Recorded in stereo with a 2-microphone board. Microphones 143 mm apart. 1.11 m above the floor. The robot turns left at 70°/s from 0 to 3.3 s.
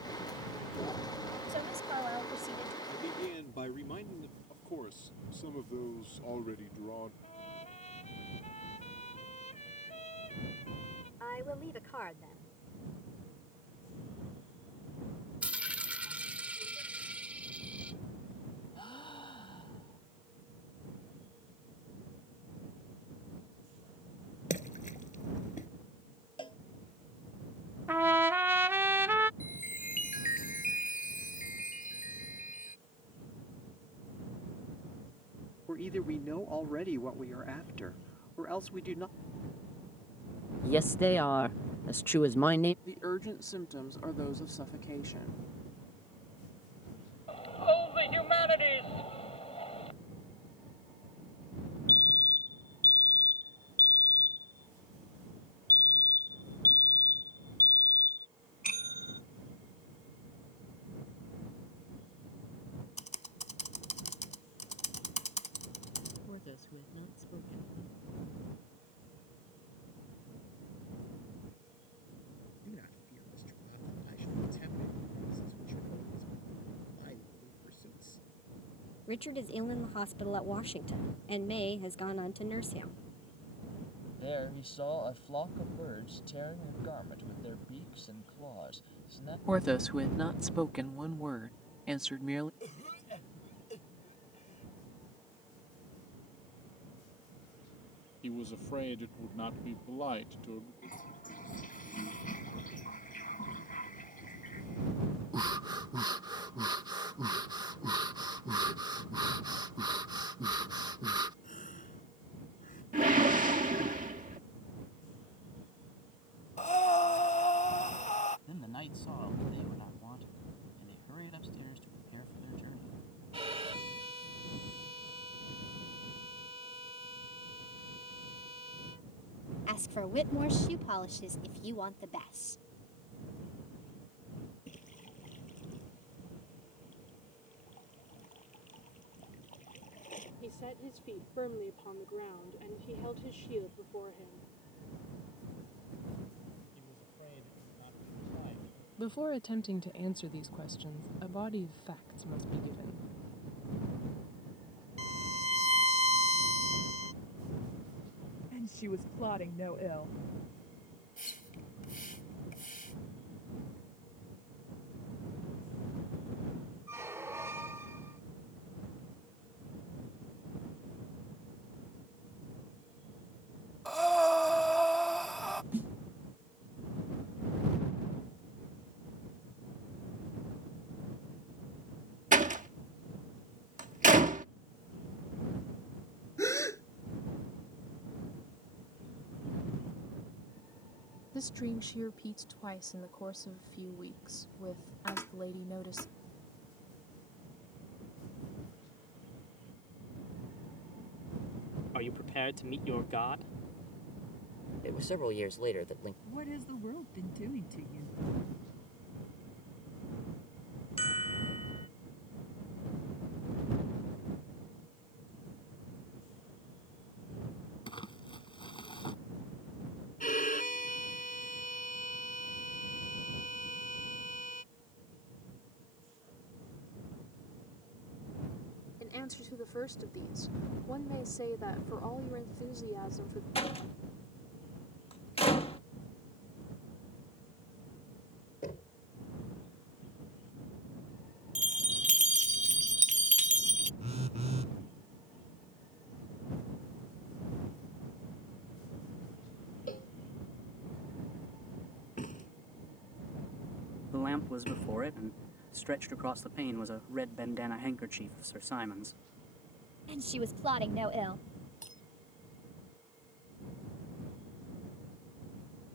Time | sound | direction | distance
1.5 | a woman speaking | 115° right | ?
2.9 | a man speaking | 55° left (ahead or behind) | ?
4.5 | a man speaking | 70° left (ahead or behind) | ?
7.2 | a trumpet | 55° left (ahead or behind) | ?
11.2 | a woman speaking | 15° left (ahead or behind) | ?
15.4 | a dropped coin | 10° right (ahead or behind) | ?
18.8 | a gasp | 35° left (ahead or behind) | ?
24.5 | a splash | 65° left (ahead or behind) | ?
26.4 | a cowbell | 40° left (ahead or behind) | ?
27.9 | a trumpet | 15° right (ahead or behind) | ?
29.4 | a chime | 70° left (ahead or behind) | ?
35.7 | a man speaking | 10° left (ahead or behind) | ?
40.6 | a woman speaking | 15° left (ahead or behind) | ?
42.8 | a woman speaking | 25° left (ahead or behind) | ?
47.3 | a shout | 50° left (ahead or behind) | ?
51.9 | a fire alarm | 20° left (ahead or behind) | ?
58.6 | a bell | 80° left | ?
63.0 | typing on a keyboard | 60° left (ahead or behind) | ?
66.3 | a woman speaking | 55° left (ahead or behind) | ?
72.7 | a man speaking | 85° left | ?
79.1 | a woman speaking | 45° left (ahead or behind) | ?
84.2 | a man speaking | 40° left (ahead or behind) | ?
89.5 | a woman speaking | 5° right (ahead or behind) | ?
92.6 | a cough | 60° left (ahead or behind) | ?
98.2 | a man speaking | 55° left (ahead or behind) | ?
100.8 | a toilet flushing | 80° left | ?
105.3 | breathing | 30° right (ahead or behind) | ?
111.4 | a gasp | 75° left (ahead or behind) | ?
112.9 | a whoosh | 75° right (ahead or behind) | ?
116.6 | breathing | 60° left (ahead or behind) | ?
118.5 | a man speaking | 40° left (ahead or behind) | ?
123.3 | a violin | 45° right (ahead or behind) | ?
129.7 | a woman speaking | 55° left (ahead or behind) | ?
134.7 | a splash | 70° left (ahead or behind) | ?
140.4 | a woman speaking | 65° left (ahead or behind) | ?
146.8 | a man speaking | 70° left (ahead or behind) | ?
149.0 | a woman speaking | 35° left (ahead or behind) | ?
155.0 | a violin | 55° right (ahead or behind) | ?
158.5 | a woman speaking | 65° left (ahead or behind) | ?
161.2 | a splash | 85° left | ?
166.9 | a squeak | 15° right (ahead or behind) | ?
173.8 | breathing | centre (ahead or behind) | ?
175.7 | a snare drum | 15° right (ahead or behind) | ?
182.3 | a door slam | 70° right (ahead or behind) | ?
186.4 | a gasp | 20° left (ahead or behind) | ?
191.3 | a woman speaking | 30° left (ahead or behind) | ?
195.1 | a cupboard door | 20° left (ahead or behind) | ?
201.9 | a man speaking | 65° left (ahead or behind) | ?
204.8 | a man speaking | 80° left | ?
206.2 | a woman speaking | 90° left | ?
211.0 | a chime | 45° left (ahead or behind) | ?
217.9 | crumpling | 35° left (ahead or behind) | ?
220.2 | a violin | 80° left | ?
229.0 | a woman speaking | 25° left (ahead or behind) | ?
233.6 | a door slam | 45° left (ahead or behind) | ?
238.6 | knocking | 85° left | ?
241.6 | a bell | 60° right (ahead or behind) | ?
244.0 | a phone buzzing | 50° right (ahead or behind) | ?
249.9 | a cowbell | 80° left | ?
252.2 | a door slam | 70° left (ahead or behind) | ?
254.1 | a man speaking | 20° right (ahead or behind) | ?
260.1 | a woman speaking | 45° right (ahead or behind) | ?
261.8 | breaking glass | 65° left (ahead or behind) | ?